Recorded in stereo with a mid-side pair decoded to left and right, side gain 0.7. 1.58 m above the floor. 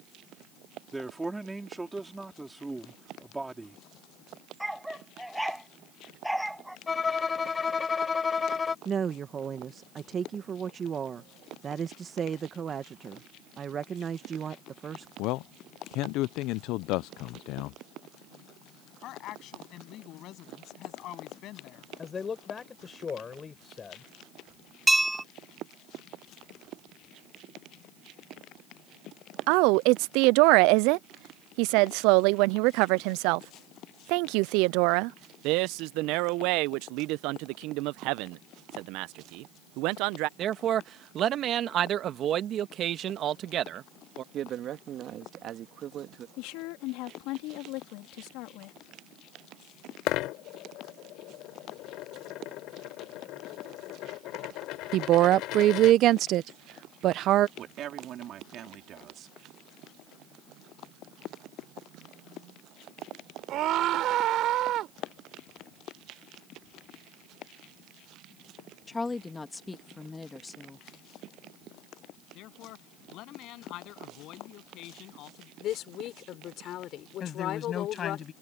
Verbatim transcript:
Therefore an angel does not assume a body. No, Your Holiness, I take you for what you are. That is to say, the coadjutor. I recognized you at the first... Well, can't do a thing until dust comes down. Our actual and legal residence has always been there. As they looked back at the shore, Leith said, "Oh, it's Theodora, is it?" he said slowly when he recovered himself. "Thank you, Theodora." "This is the narrow way which leadeth unto the kingdom of heaven," said the Master Thief, who went on dra- Therefore, let a man either avoid the occasion altogether, or he had been recognized as equivalent to... Be sure and have plenty of liquid to start with. He bore up bravely against it, but hard... What everyone in my family does. Charlie did not speak for a minute or so. Therefore, let a man either avoid the occasion altogether. This week of brutality, which rivaled no old time to be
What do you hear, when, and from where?
0.9 s a man speaking: 10° right
4.6 s a dog barking: straight ahead
6.9 s a violin: 25° left
8.8 s a woman speaking: 30° right
15.2 s a man speaking: 65° left
19.0 s a woman speaking: 55° left
22.0 s a man speaking: 25° left
24.9 s a bell: 10° right
29.5 s a woman speaking: 70° right
35.4 s a man speaking: 65° right
40.4 s a man speaking: 45° right
44.3 s a man speaking: 45° right
46.4 s a woman speaking: 65° left
50.1 s a dropped coin: 60° left
54.9 s a woman speaking: 50° right
57.6 s a woman speaking: 45° right
63.5 s a scream: 50° right
68.9 s a woman speaking: 15° left
72.3 s a man speaking: 55° left
75.6 s a woman speaking: 50° left
77.2 s a woman speaking: 40° left